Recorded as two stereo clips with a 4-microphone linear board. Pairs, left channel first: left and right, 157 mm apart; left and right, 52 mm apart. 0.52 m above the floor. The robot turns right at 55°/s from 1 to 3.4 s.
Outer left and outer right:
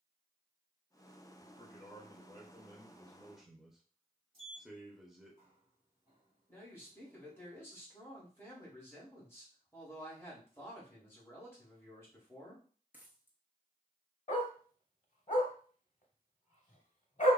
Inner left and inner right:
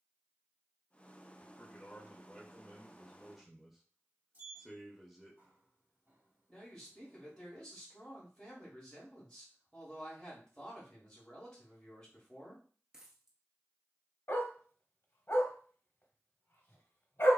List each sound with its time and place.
1.4 s a man speaking: 20° left (ahead or behind), 0.6 m; by 5.3 s centre (ahead or behind), 0.6 m
4.3 s a sliding door: 35° right (ahead or behind), 1.7 m
6.5 s a man speaking: 15° left (ahead or behind), 0.9 m
12.9 s a dropped coin: 10° right (ahead or behind), 0.7 m
14.3 s a dog barking: 50° left (ahead or behind), 0.7 m